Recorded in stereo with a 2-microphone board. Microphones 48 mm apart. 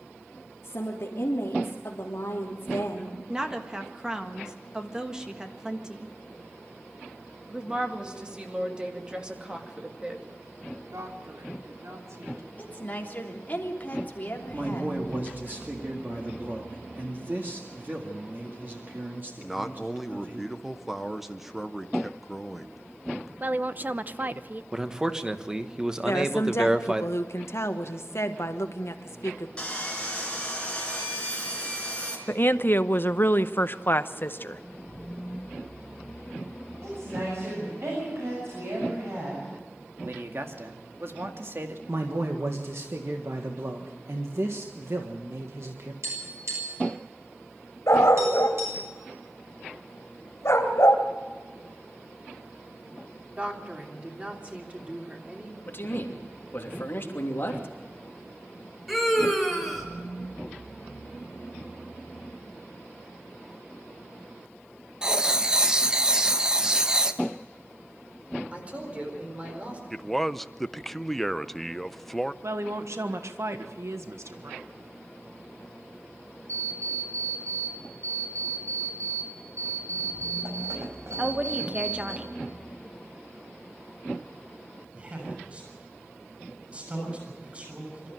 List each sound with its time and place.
0.6 s a woman speaking: 60° left (ahead or behind), 3.5 m
3.3 s a woman speaking: 15° right (ahead or behind), 1.6 m
7.5 s a woman speaking: 15° right (ahead or behind), 2.5 m
10.9 s a woman speaking: 85° right, 3.5 m
12.6 s a woman speaking: 35° left (ahead or behind), 3.5 m
14.5 s a man speaking: 45° right (ahead or behind), 2 m
19.4 s a man speaking: 5° right (ahead or behind), 0.9 m
23.4 s a woman speaking: 35° right (ahead or behind), 0.8 m
24.7 s a man speaking: 15° right (ahead or behind), 1.3 m
26.1 s a woman speaking: 70° left (ahead or behind), 1.6 m
29.6 s sawing: 20° left (ahead or behind), 4.5 m
32.3 s a woman speaking: 45° left (ahead or behind), 0.8 m
36.8 s a woman speaking: 65° right (ahead or behind), 7 m
40.1 s a man speaking: 55° right (ahead or behind), 2 m
41.9 s a man speaking: 60° right (ahead or behind), 1.6 m
46.0 s tapping: 70° right (ahead or behind), 9.5 m
47.9 s a dog barking: 75° left (ahead or behind), 3 m
53.4 s a woman speaking: 30° right (ahead or behind), 3 m
55.6 s a man speaking: 45° left (ahead or behind), 3 m
58.9 s a scream: centre (ahead or behind), 5 m
65.0 s writing: 15° right (ahead or behind), 0.9 m
68.5 s a man speaking: 25° right (ahead or behind), 4.5 m
69.9 s a man speaking: 5° left (ahead or behind), 0.6 m
72.4 s a woman speaking: 70° right (ahead or behind), 1.3 m
76.5 s an alarm clock: 80° right, 5 m
81.2 s a woman speaking: 25° right (ahead or behind), 1.9 m
84.9 s a man speaking: 30° right (ahead or behind), 6.5 m